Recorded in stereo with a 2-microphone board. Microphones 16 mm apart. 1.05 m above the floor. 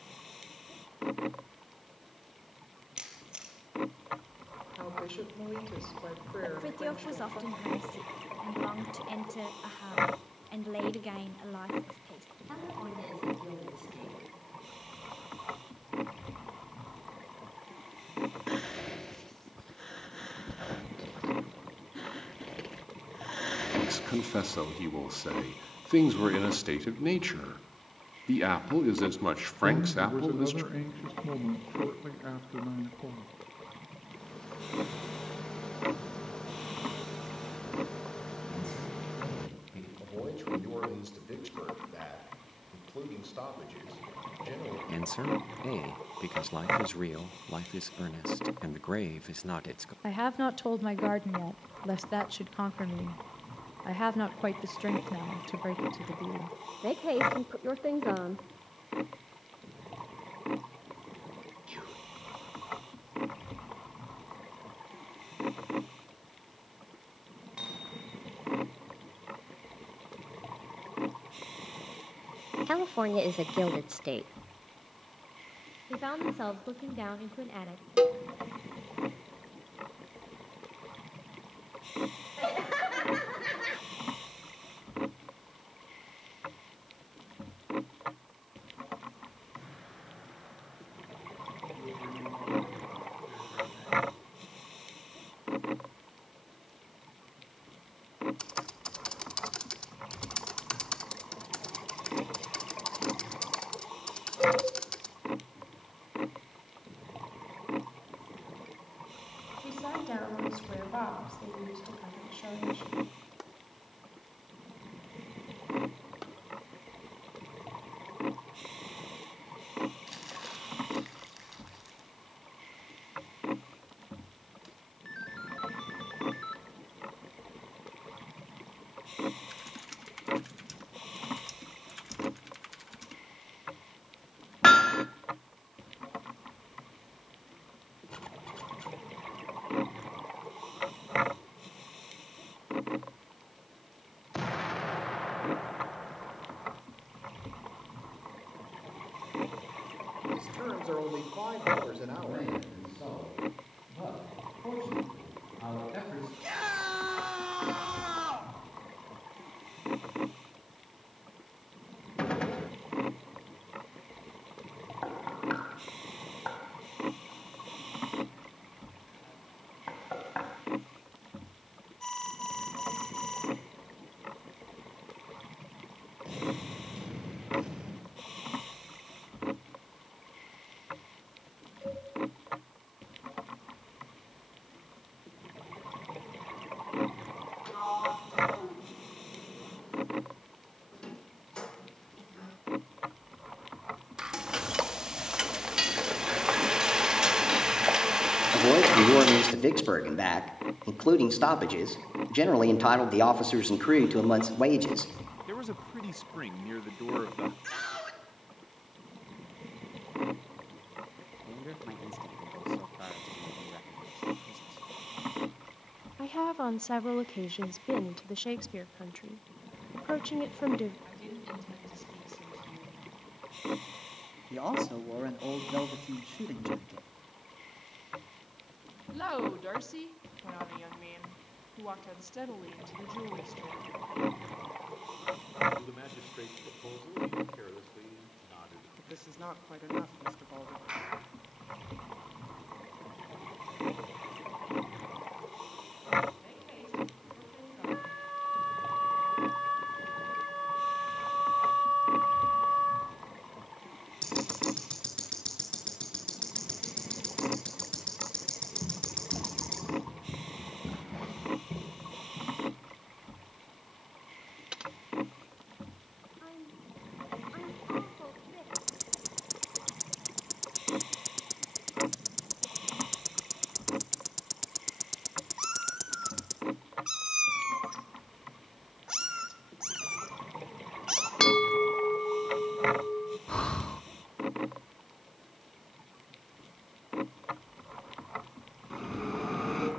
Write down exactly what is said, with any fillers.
How Bishop Mellitus by prayer. Frithjof was often homesick and longed to enter a home and lead again a life of peace. Ex confesso, he will say, things were in a state of nature. The apple is as much Frank's then apple as... There was another anxious moment shortly after nine o'clock. A voyage from New Orleans to Vicksburg that, including stoppages, generally... Answer A, because life is real, life is earnest, and the grave is not its... I have not told my garden yet, lest that should conquer me. I have not quite the strength now to break it to the view. Make haste and put your things on. You. California is a gilded state. They found themselves looking down into an attic. She sat down on the square box they used to cover the sewing machine. His terms are only five dollars an hour. And so, but fortunately, our efforts... A voyage from New Orleans to Vicksburg and back, including stoppages, generally entitled the officers and crew to a month's wages. There was a pretty spring near the door of the... I wonder if my instinct will go so far as to make me recognize the presence of... I have on several occasions been to the Shakespeare country, approaching it from div... I didn't intend to speak so to you. He also wore an old velveteen shooting jacket. Hello, Darcy, went on a young man, who walked unsteadily into the jewelry store. To the magistrate's proposal, he carelessly nodded. But this is not quite enough, Mister Balder. Make haste and put your things on. I'm, I'm awful sick.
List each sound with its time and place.
3.0 s a camera shutter: 65° right (ahead or behind), 5 m
4.8 s a woman speaking: 55° left (ahead or behind), 4 m
6.4 s a woman speaking: 5° left (ahead or behind), 1.3 m
12.5 s a woman speaking: 45° right (ahead or behind), 8 m
18.5 s whispering: 35° left (ahead or behind), 0.7 m
23.7 s a man speaking: 20° right (ahead or behind), 1.7 m
29.6 s a man speaking: 30° left (ahead or behind), 1.4 m
34.1 s a rattle: 60° left (ahead or behind), 0.9 m
38.5 s a man speaking: 75° left (ahead or behind), 6.5 m
40.0 s a man speaking: 10° right (ahead or behind), 4 m
44.9 s a man speaking: 70° left (ahead or behind), 0.7 m
50.0 s a woman speaking: 15° left (ahead or behind), 0.6 m
56.8 s a woman speaking: 45° right (ahead or behind), 0.6 m
61.7 s whispering: 75° right (ahead or behind), 1.2 m
67.6 s hammering: 55° right (ahead or behind), 10 m
72.7 s a woman speaking: 50° right (ahead or behind), 0.6 m
75.9 s a woman speaking: 15° left (ahead or behind), 1.1 m
78.0 s a cowbell: 70° right (ahead or behind), 0.5 m
82.4 s laughter: 30° left (ahead or behind), 0.7 m
89.5 s an explosion: centre (ahead or behind), 8 m
91.8 s a man speaking: 40° left (ahead or behind), 9 m
98.4 s typing on a keyboard: 65° left (ahead or behind), 1.1 m
104.4 s a cowbell: 5° right (ahead or behind), 8.5 m
109.6 s a woman speaking: 60° left (ahead or behind), 6 m
113.4 s chopping: 15° right (ahead or behind), 2.5 m
120.1 s crumpling: 15° right (ahead or behind), 5.5 m
125.0 s a ringtone: 50° left (ahead or behind), 1.1 m
129.5 s typing on a keyboard: 5° right (ahead or behind), 1.3 m
134.6 s hammering: 35° left (ahead or behind), 1.3 m
138.1 s a zipper: 55° left (ahead or behind), 2 m
144.3 s an explosion: 10° left (ahead or behind), 0.7 m
150.3 s a man speaking: 85° right, 4.5 m
152.2 s a man speaking: 55° left (ahead or behind), 8 m
156.4 s a scream: 50° right (ahead or behind), 3 m
162.2 s a gunshot: 75° left (ahead or behind), 1.0 m
165.0 s knocking: 70° left (ahead or behind), 5 m
172.0 s an alarm: 35° left (ahead or behind), 3.5 m
176.2 s an explosion: 85° right, 6.5 m
181.8 s a cowbell: 65° right (ahead or behind), 9.5 m
187.7 s a sliding door: 65° left (ahead or behind), 1.0 m
194.2 s frying: 45° right (ahead or behind), 0.6 m
198.5 s a man speaking: 75° left (ahead or behind), 2 m
205.5 s a man speaking: 20° left (ahead or behind), 0.5 m
207.6 s a scream: 40° left (ahead or behind), 4 m
211.5 s a man speaking: 5° right (ahead or behind), 1.1 m
216.2 s a woman speaking: 55° left (ahead or behind), 0.5 m
221.1 s a woman speaking: 15° left (ahead or behind), 6 m
224.5 s a man speaking: 35° right (ahead or behind), 1.7 m
229.1 s a woman speaking: 15° left (ahead or behind), 1.5 m
235.8 s a man speaking: 55° left (ahead or behind), 3.5 m
239.0 s a woman speaking: 40° right (ahead or behind), 1.7 m
240.9 s a clap: 85° right, 8 m
246.4 s a woman speaking: 75° left (ahead or behind), 8.5 m
247.9 s a flute: 45° left (ahead or behind), 6.5 m
254.2 s ticking: 80° left, 6.5 m
258.8 s running footsteps: centre (ahead or behind), 6 m; by 262.6 s 35° left (ahead or behind), 6.5 m
264.7 s typing on a keyboard: 65° right (ahead or behind), 0.9 m
266.4 s a woman speaking: 75° left (ahead or behind), 2.5 m
268.8 s ticking: 10° right (ahead or behind), 0.8 m
275.6 s a cat meowing: 55° right (ahead or behind), 1.8 m
281.4 s a bell: 55° left (ahead or behind), 0.5 m
283.5 s breathing: 65° left (ahead or behind), 0.9 m
288.9 s a bell: 5° left (ahead or behind), 5.5 m